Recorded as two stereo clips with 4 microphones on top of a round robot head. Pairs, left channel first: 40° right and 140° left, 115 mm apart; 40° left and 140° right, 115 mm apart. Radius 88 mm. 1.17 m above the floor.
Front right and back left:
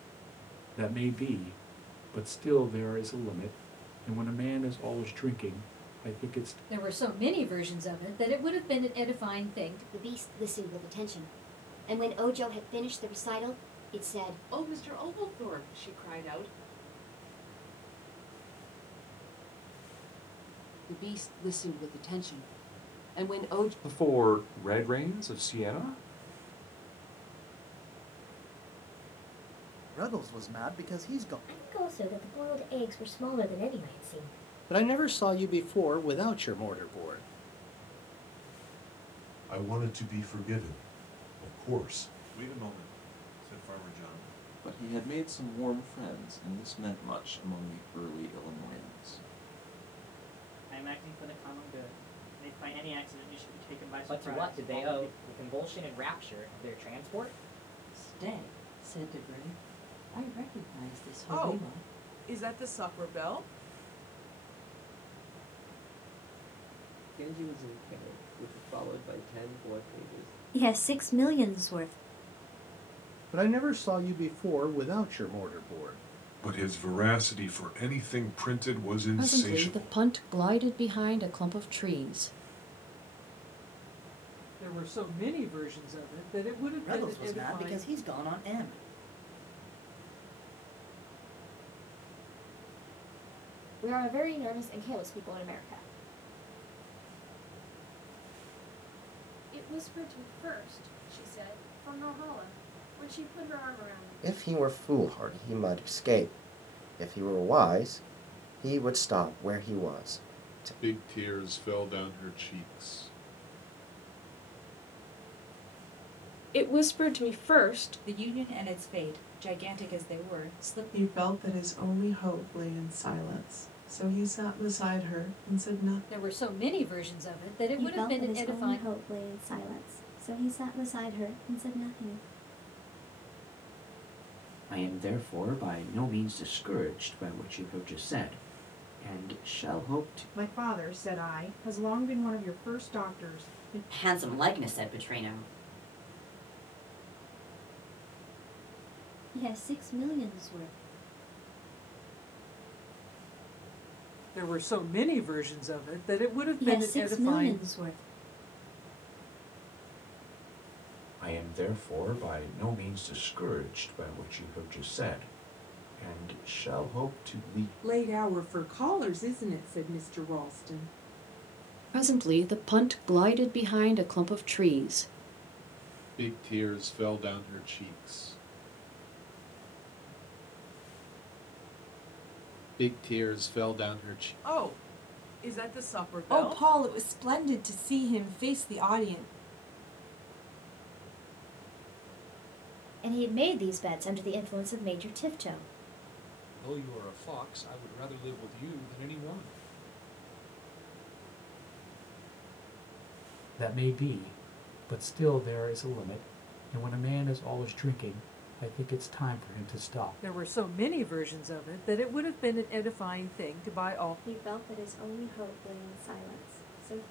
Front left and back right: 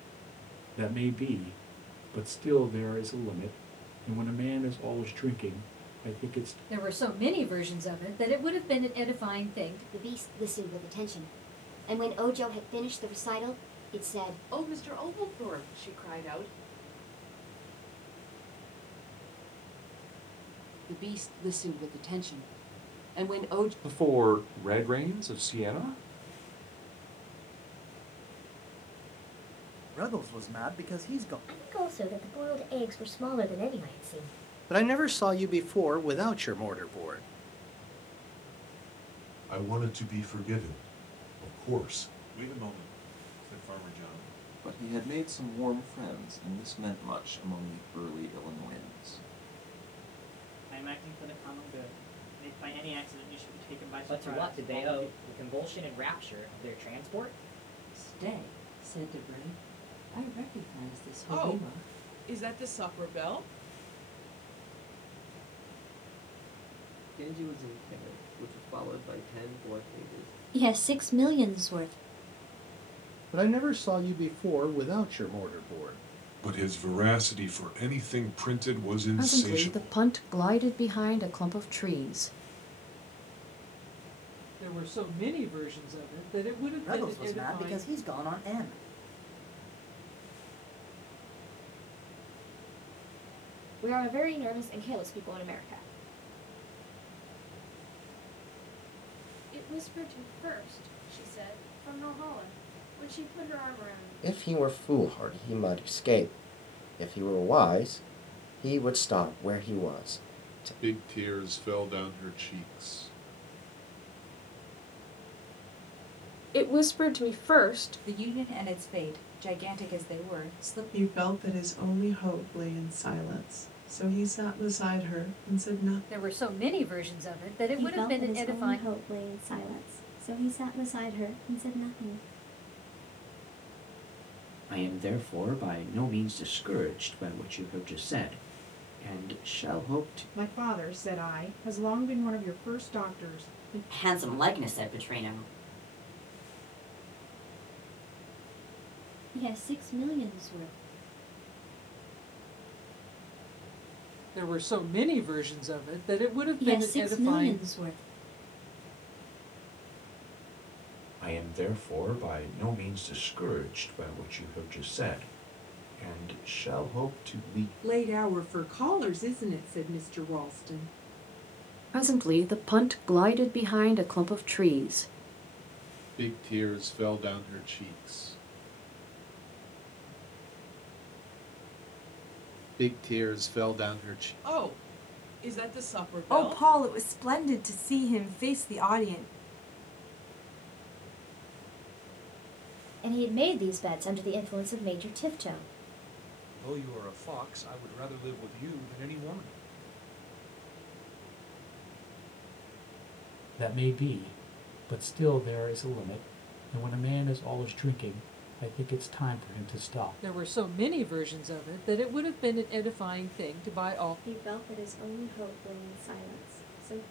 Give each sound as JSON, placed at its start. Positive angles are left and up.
{"t": 0.8, "sound": "a man speaking", "azimuth_deg": -135, "distance_m": 1.2}
{"t": 6.7, "sound": "a woman speaking", "azimuth_deg": -175, "distance_m": 1.6}
{"t": 9.9, "sound": "a woman speaking", "azimuth_deg": 175, "distance_m": 1.3}
{"t": 14.5, "sound": "a woman speaking", "azimuth_deg": 155, "distance_m": 1.7}
{"t": 20.9, "sound": "a woman speaking", "azimuth_deg": -90, "distance_m": 0.8}
{"t": 23.8, "sound": "a man speaking", "azimuth_deg": -95, "distance_m": 0.9}
{"t": 29.9, "sound": "a man speaking", "azimuth_deg": 170, "distance_m": 0.6}
{"t": 31.5, "sound": "a woman speaking", "azimuth_deg": -50, "distance_m": 0.7}
{"t": 34.7, "sound": "a man speaking", "azimuth_deg": -45, "distance_m": 0.6}
{"t": 39.5, "sound": "a man speaking", "azimuth_deg": -160, "distance_m": 2.5}
{"t": 42.3, "sound": "a man speaking", "azimuth_deg": -170, "distance_m": 1.6}
{"t": 44.6, "sound": "a man speaking", "azimuth_deg": -85, "distance_m": 1.4}
{"t": 50.7, "sound": "a man speaking", "azimuth_deg": -150, "distance_m": 1.6}
{"t": 54.1, "sound": "a man speaking", "azimuth_deg": -150, "distance_m": 1.0}
{"t": 57.9, "sound": "a woman speaking", "azimuth_deg": -160, "distance_m": 1.3}
{"t": 61.3, "sound": "a woman speaking", "azimuth_deg": -155, "distance_m": 0.9}
{"t": 67.2, "sound": "a man speaking", "azimuth_deg": -160, "distance_m": 2.0}
{"t": 70.5, "sound": "a woman speaking", "azimuth_deg": -105, "distance_m": 0.8}
{"t": 73.3, "sound": "a man speaking", "azimuth_deg": -170, "distance_m": 0.6}
{"t": 76.4, "sound": "a man speaking", "azimuth_deg": -115, "distance_m": 1.5}
{"t": 79.2, "sound": "a woman speaking", "azimuth_deg": 100, "distance_m": 0.7}
{"t": 84.6, "sound": "a woman speaking", "azimuth_deg": -165, "distance_m": 1.1}
{"t": 86.8, "sound": "a man speaking", "azimuth_deg": 155, "distance_m": 0.9}
{"t": 93.8, "sound": "a woman speaking", "azimuth_deg": -160, "distance_m": 1.6}
{"t": 99.5, "sound": "a woman speaking", "azimuth_deg": -165, "distance_m": 2.5}
{"t": 104.2, "sound": "a man speaking", "azimuth_deg": 80, "distance_m": 0.6}
{"t": 110.8, "sound": "a man speaking", "azimuth_deg": -90, "distance_m": 0.9}
{"t": 116.5, "sound": "a woman speaking", "azimuth_deg": -15, "distance_m": 0.6}
{"t": 118.1, "sound": "a woman speaking", "azimuth_deg": 170, "distance_m": 1.5}
{"t": 120.9, "sound": "a woman speaking", "azimuth_deg": -155, "distance_m": 2.5}
{"t": 126.1, "sound": "a woman speaking", "azimuth_deg": -60, "distance_m": 1.0}
{"t": 127.8, "sound": "a woman speaking", "azimuth_deg": -160, "distance_m": 1.6}
{"t": 134.7, "sound": "a man speaking", "azimuth_deg": -145, "distance_m": 2.0}
{"t": 140.3, "sound": "a woman speaking", "azimuth_deg": -150, "distance_m": 1.2}
{"t": 143.9, "sound": "a woman speaking", "azimuth_deg": 180, "distance_m": 1.8}
{"t": 149.3, "sound": "a woman speaking", "azimuth_deg": -160, "distance_m": 1.7}
{"t": 154.3, "sound": "a woman speaking", "azimuth_deg": -100, "distance_m": 0.8}
{"t": 156.6, "sound": "a woman speaking", "azimuth_deg": -150, "distance_m": 1.6}
{"t": 161.2, "sound": "a man speaking", "azimuth_deg": -155, "distance_m": 2.0}
{"t": 167.8, "sound": "a woman speaking", "azimuth_deg": -155, "distance_m": 1.8}
{"t": 171.9, "sound": "a woman speaking", "azimuth_deg": 150, "distance_m": 0.6}
{"t": 176.2, "sound": "a man speaking", "azimuth_deg": 180, "distance_m": 1.4}
{"t": 182.8, "sound": "a man speaking", "azimuth_deg": -85, "distance_m": 0.7}
{"t": 184.4, "sound": "a woman speaking", "azimuth_deg": -115, "distance_m": 0.9}
{"t": 186.3, "sound": "a woman speaking", "azimuth_deg": 110, "distance_m": 0.9}
{"t": 193.0, "sound": "a woman speaking", "azimuth_deg": 175, "distance_m": 0.9}
{"t": 196.6, "sound": "a man speaking", "azimuth_deg": -75, "distance_m": 1.0}
{"t": 203.6, "sound": "a man speaking", "azimuth_deg": 5, "distance_m": 0.9}
{"t": 210.2, "sound": "a woman speaking", "azimuth_deg": -105, "distance_m": 0.5}
{"t": 214.2, "sound": "a woman speaking", "azimuth_deg": -125, "distance_m": 1.6}